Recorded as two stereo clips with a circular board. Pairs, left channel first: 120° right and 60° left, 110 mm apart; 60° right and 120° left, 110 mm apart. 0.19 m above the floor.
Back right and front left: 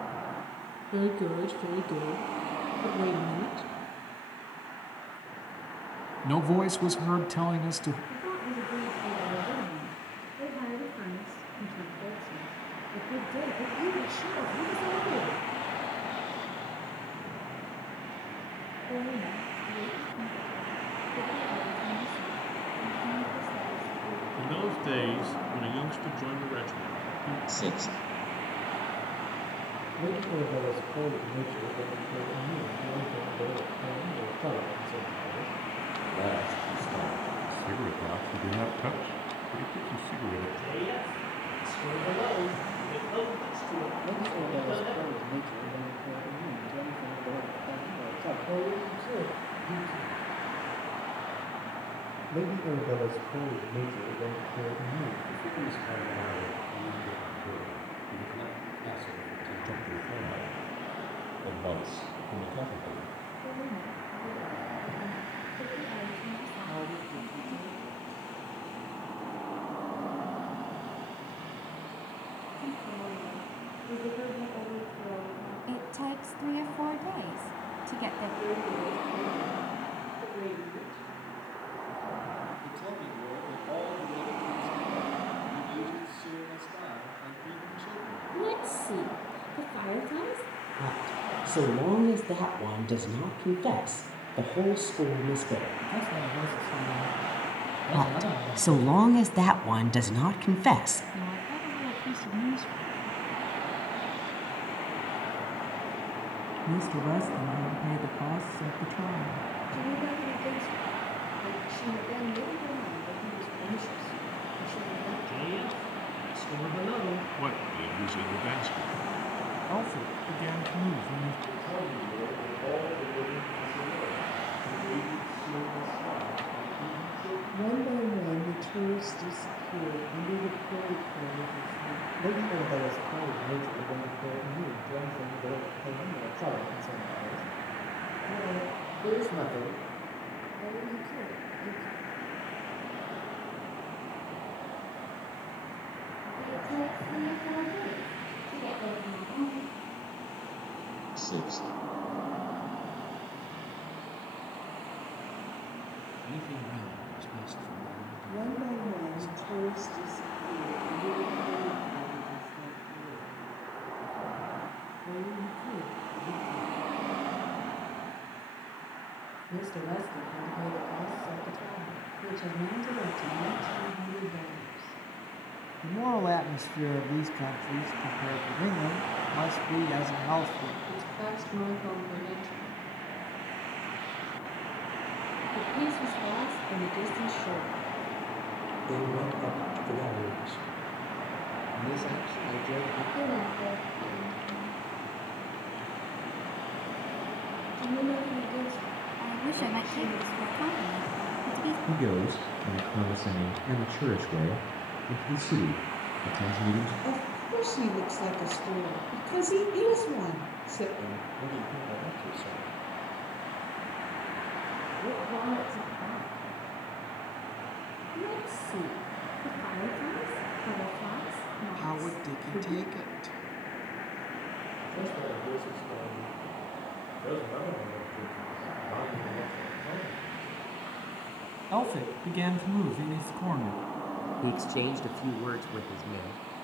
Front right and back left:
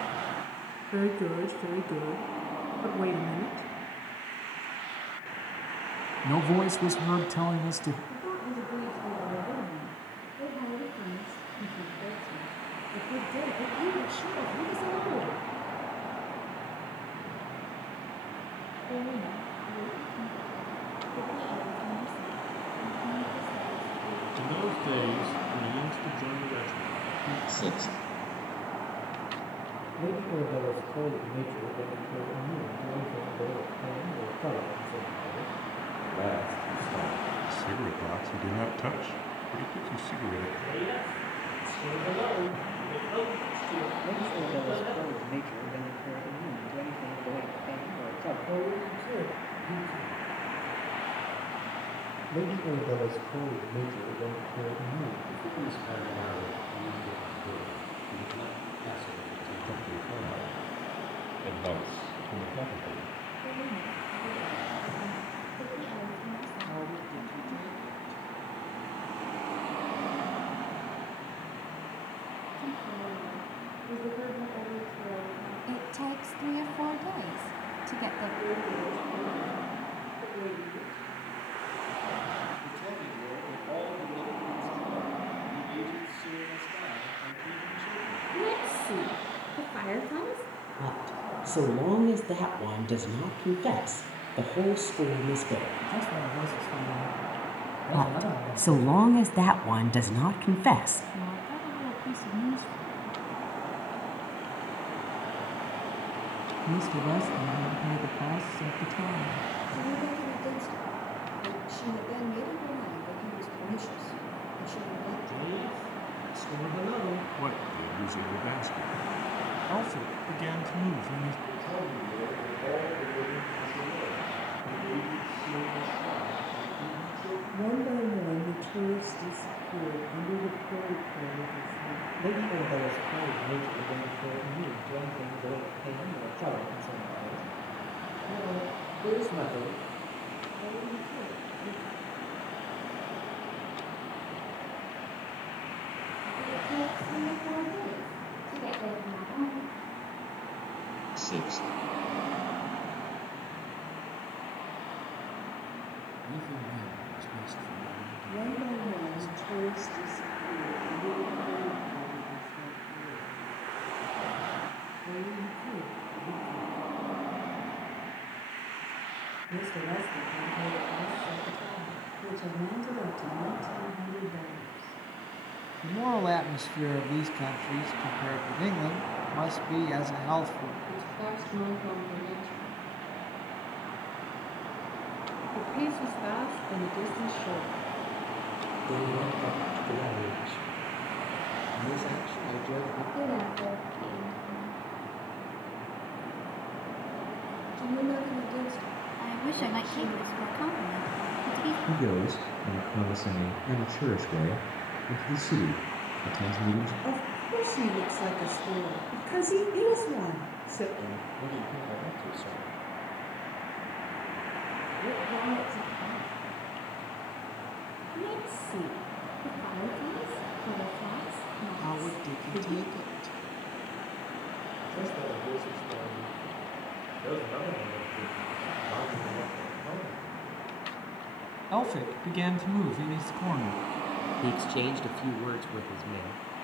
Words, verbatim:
Very good, very good. But wait a minute. No voice was heard telling us to... The thought was agreed to be their own. They hired a furnace and two goldsmiths. A good day, but even sure, who was all good? All night, late at night, the boys on the sea, and came to the In those days, when a youngster joined the regiment, six. Waiting for a very spoiled nature that would go a meal, more than a bit of time or color and so forth. Last, it's not. Cigarette box you do not touch. But he gets your cigarette. Yes. Still below. Still. Waiting for a very spoiled nature that would go a meal, more than a bit of time or color. Lady Arabella's cold nature then declared anew. The figure is kind of narrow, used it on good. You would not pass it over to temporary format. Advice from the capital. It takes three or four days to get there. The fireflies? But so long as that one does not confess, the whole school must go. But so long as that one does not confess. Now, I've got a little piece of news for you. Mister Ruskin had to pay the costs of the trial. So we went against her. But she had then made her mind that he was anxious. And she had left him. What was in the basket? Alfred began to move when he told me that all the living is away. One by one, the tourists disappeared under the prairie corner of his head. Looking for the most cold nature of them for a new one thing that will pay him or color in some way. No, there is nothing. Six. One by one, the tourists disappeared under the prairie corner of his head. Mister Ruskin had to pay the costs of the trial, which amounted up to nineteen hundred dollars. The moral atmosphere of these countries, compared with England, must be as a health food. It's fast more comprehensive. The peace was lost in the distant shore. They went up to the village. In this action, I drove up. Do you know who this? I wish I might take this for a compliment. He goes, in a condescending, amateurish way, into the city, attends meetings. Of course he looks like a scholar, because he is one. So, and what do you think I want to, sir? What brought it to come? Let's see. The fireflies, butterflies, how would you make it? Just like this is going. There's another one that's just bothering me up at home. Elphick began to move in his corner. He exchanged a few words with his men.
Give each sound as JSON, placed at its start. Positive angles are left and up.
{"t": 0.9, "sound": "a woman speaking", "azimuth_deg": 60, "distance_m": 2.0}
{"t": 6.2, "sound": "a man speaking", "azimuth_deg": -30, "distance_m": 1.1}
{"t": 8.1, "sound": "a woman speaking", "azimuth_deg": -35, "distance_m": 3.0}
{"t": 12.9, "sound": "a woman speaking", "azimuth_deg": 105, "distance_m": 3.0}
{"t": 18.9, "sound": "a woman speaking", "azimuth_deg": -35, "distance_m": 6.5}
{"t": 24.4, "sound": "a man speaking", "azimuth_deg": 150, "distance_m": 1.9}
{"t": 27.5, "sound": "a man speaking", "azimuth_deg": -30, "distance_m": 2.0}
{"t": 30.0, "sound": "a man speaking", "azimuth_deg": 5, "distance_m": 4.0}
{"t": 36.0, "sound": "a man speaking", "azimuth_deg": -130, "distance_m": 5.0}
{"t": 37.5, "sound": "a man speaking", "azimuth_deg": 20, "distance_m": 1.5}
{"t": 40.6, "sound": "a man speaking", "azimuth_deg": -170, "distance_m": 10.0}
{"t": 44.0, "sound": "a man speaking", "azimuth_deg": 20, "distance_m": 4.5}
{"t": 48.5, "sound": "a woman speaking", "azimuth_deg": 115, "distance_m": 6.0}
{"t": 52.3, "sound": "a man speaking", "azimuth_deg": -15, "distance_m": 4.5}
{"t": 55.3, "sound": "a man speaking", "azimuth_deg": -95, "distance_m": 6.5}
{"t": 59.6, "sound": "a man speaking", "azimuth_deg": 15, "distance_m": 5.0}
{"t": 63.4, "sound": "a woman speaking", "azimuth_deg": -70, "distance_m": 6.0}
{"t": 66.6, "sound": "a woman speaking", "azimuth_deg": 125, "distance_m": 5.5}
{"t": 72.6, "sound": "a woman speaking", "azimuth_deg": 170, "distance_m": 10.0}
{"t": 75.7, "sound": "a woman speaking", "azimuth_deg": 100, "distance_m": 1.1}
{"t": 78.4, "sound": "a woman speaking", "azimuth_deg": 160, "distance_m": 9.0}
{"t": 82.6, "sound": "a man speaking", "azimuth_deg": 95, "distance_m": 5.5}
{"t": 88.3, "sound": "a woman speaking", "azimuth_deg": -140, "distance_m": 3.5}
{"t": 90.8, "sound": "a woman speaking", "azimuth_deg": 100, "distance_m": 4.5}
{"t": 95.8, "sound": "a man speaking", "azimuth_deg": -55, "distance_m": 1.7}
{"t": 97.9, "sound": "a woman speaking", "azimuth_deg": -40, "distance_m": 1.0}
{"t": 101.1, "sound": "a woman speaking", "azimuth_deg": -10, "distance_m": 1.2}
{"t": 106.7, "sound": "a woman speaking", "azimuth_deg": 105, "distance_m": 1.2}
{"t": 109.7, "sound": "a woman speaking", "azimuth_deg": -40, "distance_m": 4.0}
{"t": 115.3, "sound": "a man speaking", "azimuth_deg": 160, "distance_m": 2.0}
{"t": 117.4, "sound": "a man speaking", "azimuth_deg": -45, "distance_m": 1.1}
{"t": 119.7, "sound": "a man speaking", "azimuth_deg": -150, "distance_m": 1.1}
{"t": 121.5, "sound": "a man speaking", "azimuth_deg": 175, "distance_m": 7.0}
{"t": 127.5, "sound": "a woman speaking", "azimuth_deg": -170, "distance_m": 4.0}
{"t": 132.2, "sound": "a man speaking", "azimuth_deg": 120, "distance_m": 5.5}
{"t": 138.3, "sound": "a man speaking", "azimuth_deg": 180, "distance_m": 6.5}
{"t": 140.6, "sound": "a woman speaking", "azimuth_deg": 150, "distance_m": 7.0}
{"t": 146.4, "sound": "a woman speaking", "azimuth_deg": -145, "distance_m": 8.5}
{"t": 151.2, "sound": "a man speaking", "azimuth_deg": -155, "distance_m": 2.0}
{"t": 156.2, "sound": "a man speaking", "azimuth_deg": 140, "distance_m": 2.0}
{"t": 158.3, "sound": "a woman speaking", "azimuth_deg": 0, "distance_m": 4.5}
{"t": 165.1, "sound": "a woman speaking", "azimuth_deg": -175, "distance_m": 1.5}
{"t": 169.5, "sound": "a woman speaking", "azimuth_deg": -175, "distance_m": 6.5}
{"t": 175.8, "sound": "a man speaking", "azimuth_deg": -145, "distance_m": 1.1}
{"t": 180.9, "sound": "a woman speaking", "azimuth_deg": 150, "distance_m": 8.0}
{"t": 185.6, "sound": "a woman speaking", "azimuth_deg": -140, "distance_m": 3.0}
{"t": 188.9, "sound": "a man speaking", "azimuth_deg": 150, "distance_m": 5.5}
{"t": 191.7, "sound": "a man speaking", "azimuth_deg": -80, "distance_m": 2.5}
{"t": 193.2, "sound": "a woman speaking", "azimuth_deg": -165, "distance_m": 7.5}
{"t": 197.8, "sound": "a woman speaking", "azimuth_deg": 165, "distance_m": 9.5}
{"t": 199.2, "sound": "a woman speaking", "azimuth_deg": 5, "distance_m": 1.3}
{"t": 201.9, "sound": "a man speaking", "azimuth_deg": -5, "distance_m": 2.0}
{"t": 207.0, "sound": "a woman speaking", "azimuth_deg": -130, "distance_m": 4.0}
{"t": 211.0, "sound": "a man speaking", "azimuth_deg": 90, "distance_m": 5.0}
{"t": 215.0, "sound": "a woman speaking", "azimuth_deg": 125, "distance_m": 3.0}
{"t": 218.2, "sound": "a woman speaking", "azimuth_deg": -70, "distance_m": 2.0}
{"t": 221.8, "sound": "a woman speaking", "azimuth_deg": -25, "distance_m": 1.4}
{"t": 224.8, "sound": "a man speaking", "azimuth_deg": -155, "distance_m": 8.5}
{"t": 231.7, "sound": "a man speaking", "azimuth_deg": 55, "distance_m": 1.6}
{"t": 234.4, "sound": "a man speaking", "azimuth_deg": -65, "distance_m": 1.7}